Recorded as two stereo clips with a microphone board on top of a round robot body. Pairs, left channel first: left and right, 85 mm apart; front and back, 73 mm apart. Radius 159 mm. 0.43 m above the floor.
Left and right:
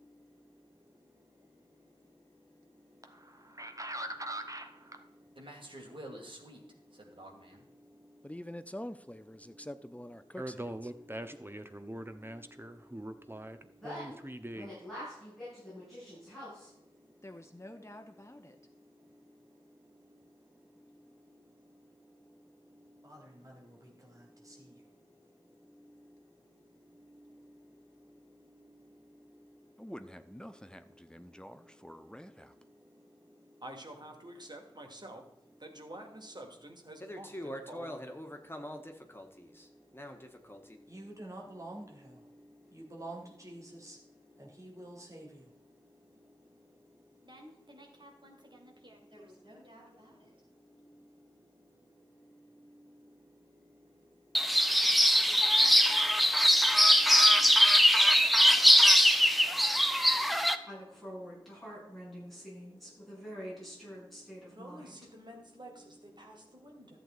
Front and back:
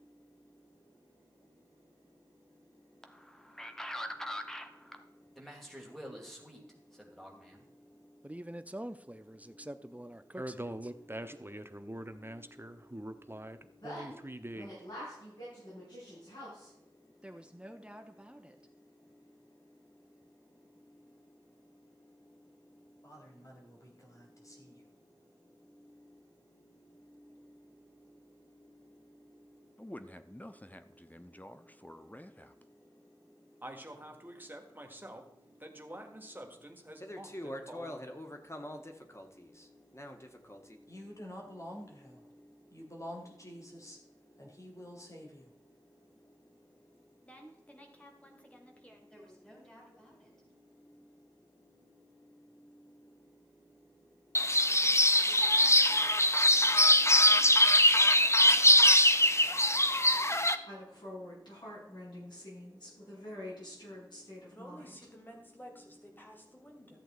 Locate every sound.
3.0 s a man speaking: 80° right, 1.3 m
5.3 s a man speaking: 85° right, 2.5 m
8.2 s a man speaking: 140° left, 0.7 m
10.4 s a man speaking: 140° right, 1.1 m
13.8 s a woman speaking: straight ahead, 7 m
17.2 s a woman speaking: 110° left, 1.0 m
23.0 s a man speaking: 40° right, 3 m
29.8 s a man speaking: 25° left, 0.9 m
33.6 s a man speaking: 115° right, 1.9 m
37.0 s a man speaking: 35° left, 1.6 m
40.9 s a woman speaking: 40° right, 3 m
47.2 s a woman speaking: 70° right, 2.5 m
49.1 s a woman speaking: 75° right, 6 m
54.4 s a bird: straight ahead, 0.9 m
60.7 s a woman speaking: straight ahead, 7.5 m
64.5 s a woman speaking: 65° right, 2.5 m